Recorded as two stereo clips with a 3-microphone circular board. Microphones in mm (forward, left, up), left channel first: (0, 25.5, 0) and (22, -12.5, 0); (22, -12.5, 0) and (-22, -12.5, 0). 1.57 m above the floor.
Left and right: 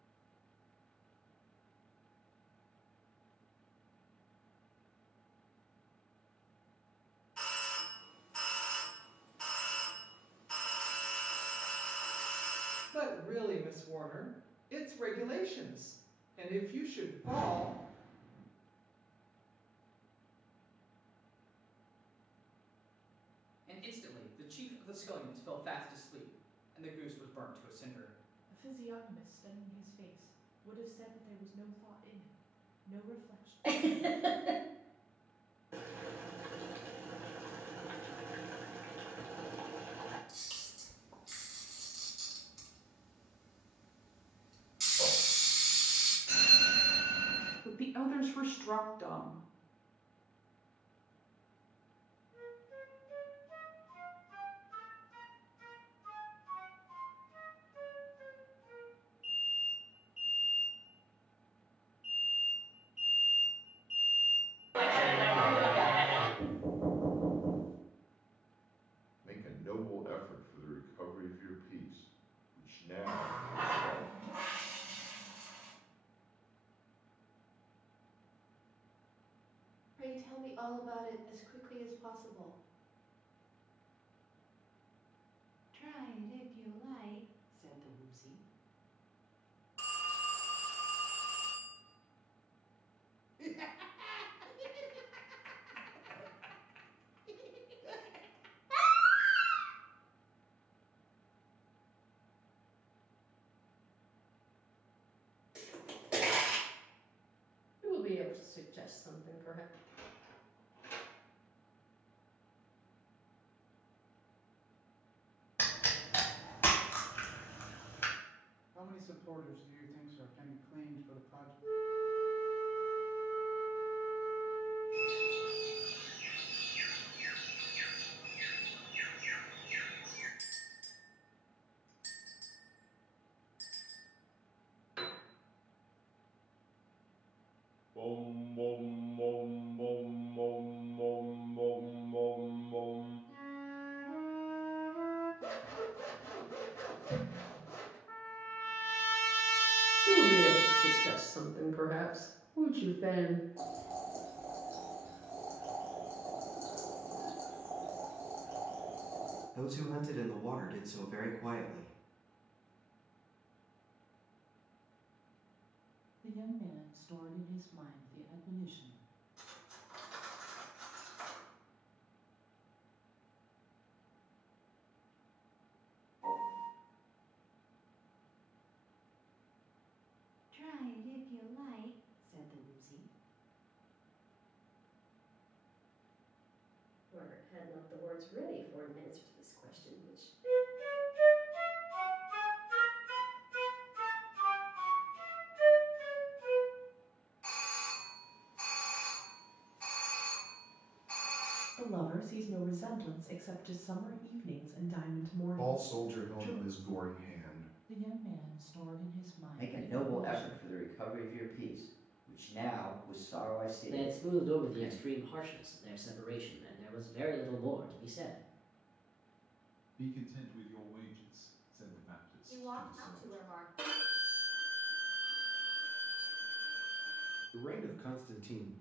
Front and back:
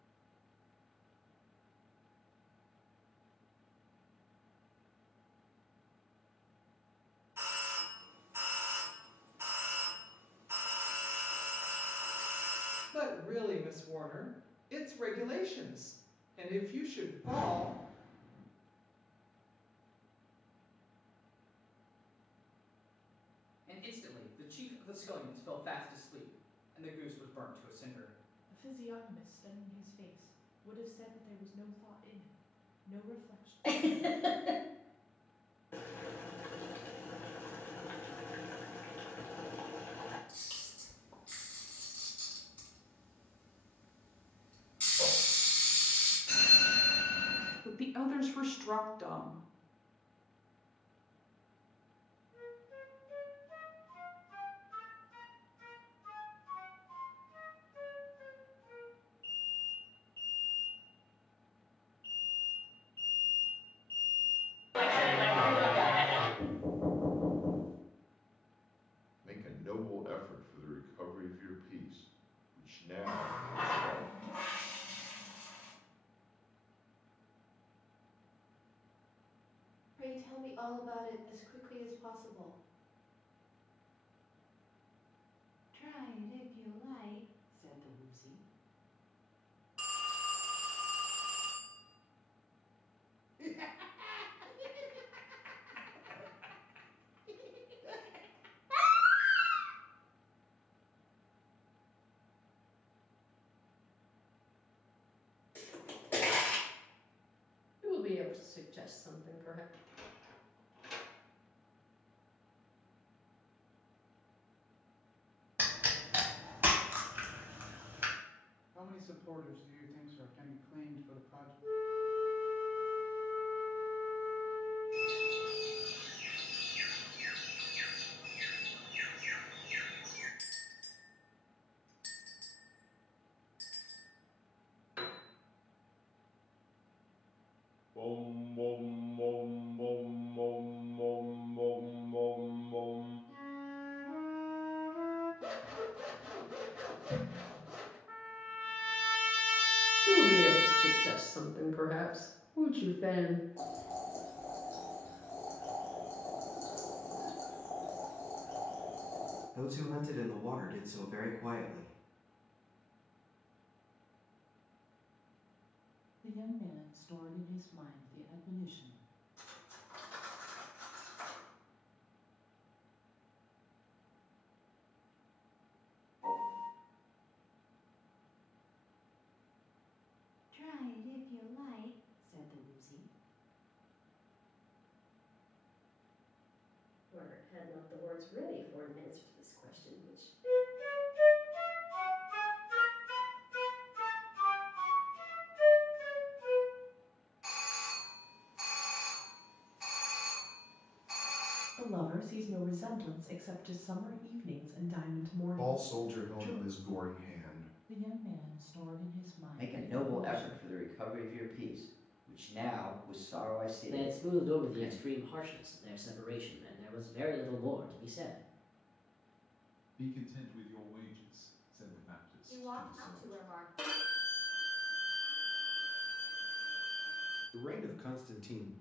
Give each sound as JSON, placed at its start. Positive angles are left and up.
{"t": 7.4, "sound": "a doorbell", "azimuth_deg": -165, "distance_m": 0.5}
{"t": 12.9, "sound": "a woman speaking", "azimuth_deg": -105, "distance_m": 0.9}
{"t": 17.2, "sound": "an explosion", "azimuth_deg": -95, "distance_m": 1.2}
{"t": 23.7, "sound": "a man speaking", "azimuth_deg": 35, "distance_m": 0.8}
{"t": 28.5, "sound": "a woman speaking", "azimuth_deg": -50, "distance_m": 0.5}
{"t": 33.6, "sound": "a giggle", "azimuth_deg": -50, "distance_m": 0.7}
{"t": 35.7, "sound": "boiling", "azimuth_deg": -40, "distance_m": 0.5}
{"t": 40.3, "sound": "a camera shutter", "azimuth_deg": 25, "distance_m": 1.1}
{"t": 46.3, "sound": "a bell", "azimuth_deg": -55, "distance_m": 1.6}
{"t": 47.6, "sound": "a woman speaking", "azimuth_deg": 85, "distance_m": 0.5}
{"t": 52.3, "sound": "a flute", "azimuth_deg": 55, "distance_m": 0.7}
{"t": 59.2, "sound": "an alarm", "azimuth_deg": 20, "distance_m": 1.4}
{"t": 64.7, "sound": "a clap", "azimuth_deg": -100, "distance_m": 0.8}
{"t": 66.4, "sound": "knocking", "azimuth_deg": -65, "distance_m": 1.5}
{"t": 69.2, "sound": "a man speaking", "azimuth_deg": 95, "distance_m": 0.7}
{"t": 73.0, "sound": "a running tap", "azimuth_deg": -50, "distance_m": 1.2}
{"t": 80.0, "sound": "a woman speaking", "azimuth_deg": 0, "distance_m": 1.3}
{"t": 85.7, "sound": "a woman speaking", "azimuth_deg": 30, "distance_m": 1.0}
{"t": 89.8, "sound": "a phone ringing", "azimuth_deg": 105, "distance_m": 0.9}
{"t": 93.4, "sound": "laughter", "azimuth_deg": -140, "distance_m": 0.7}
{"t": 98.7, "sound": "a baby crying", "azimuth_deg": -160, "distance_m": 0.6}
{"t": 105.5, "sound": "a pop", "azimuth_deg": 5, "distance_m": 1.7}
{"t": 107.8, "sound": "a woman speaking", "azimuth_deg": 90, "distance_m": 1.1}
{"t": 109.7, "sound": "a sliding door", "azimuth_deg": 90, "distance_m": 0.8}
{"t": 115.6, "sound": "a pop", "azimuth_deg": 145, "distance_m": 0.6}
{"t": 118.7, "sound": "a man speaking", "azimuth_deg": -65, "distance_m": 1.1}
{"t": 121.6, "sound": "a flute", "azimuth_deg": 140, "distance_m": 0.6}
{"t": 124.9, "sound": "a bird", "azimuth_deg": 90, "distance_m": 0.7}
{"t": 130.4, "sound": "a bell", "azimuth_deg": -50, "distance_m": 0.8}
{"t": 135.0, "sound": "a piano", "azimuth_deg": -125, "distance_m": 0.7}
{"t": 137.9, "sound": "singing", "azimuth_deg": -10, "distance_m": 0.7}
{"t": 143.3, "sound": "a flute", "azimuth_deg": 70, "distance_m": 1.2}
{"t": 145.4, "sound": "scissors", "azimuth_deg": 110, "distance_m": 0.6}
{"t": 148.1, "sound": "a trumpet", "azimuth_deg": 125, "distance_m": 0.6}
{"t": 150.1, "sound": "a woman speaking", "azimuth_deg": -60, "distance_m": 0.6}
{"t": 153.6, "sound": "boiling", "azimuth_deg": -30, "distance_m": 0.7}
{"t": 159.6, "sound": "a man speaking", "azimuth_deg": -140, "distance_m": 1.1}
{"t": 166.2, "sound": "a woman speaking", "azimuth_deg": -25, "distance_m": 0.7}
{"t": 169.4, "sound": "cutlery clinking", "azimuth_deg": 15, "distance_m": 1.7}
{"t": 176.2, "sound": "a piano", "azimuth_deg": 10, "distance_m": 1.9}
{"t": 180.5, "sound": "a woman speaking", "azimuth_deg": -15, "distance_m": 0.9}
{"t": 187.1, "sound": "a woman speaking", "azimuth_deg": 5, "distance_m": 1.4}
{"t": 190.4, "sound": "a flute", "azimuth_deg": -20, "distance_m": 1.5}
{"t": 197.4, "sound": "a doorbell", "azimuth_deg": 105, "distance_m": 0.6}
{"t": 201.8, "sound": "a woman speaking", "azimuth_deg": 140, "distance_m": 0.6}
{"t": 205.6, "sound": "a man speaking", "azimuth_deg": -65, "distance_m": 1.6}
{"t": 207.9, "sound": "a woman speaking", "azimuth_deg": -135, "distance_m": 1.1}
{"t": 209.6, "sound": "a man speaking", "azimuth_deg": 110, "distance_m": 0.8}
{"t": 213.9, "sound": "a man speaking", "azimuth_deg": -120, "distance_m": 0.9}
{"t": 220.0, "sound": "a man speaking", "azimuth_deg": -65, "distance_m": 1.7}
{"t": 222.5, "sound": "a woman speaking", "azimuth_deg": -90, "distance_m": 1.0}
{"t": 223.8, "sound": "a violin", "azimuth_deg": -90, "distance_m": 1.0}
{"t": 227.5, "sound": "a man speaking", "azimuth_deg": 90, "distance_m": 0.7}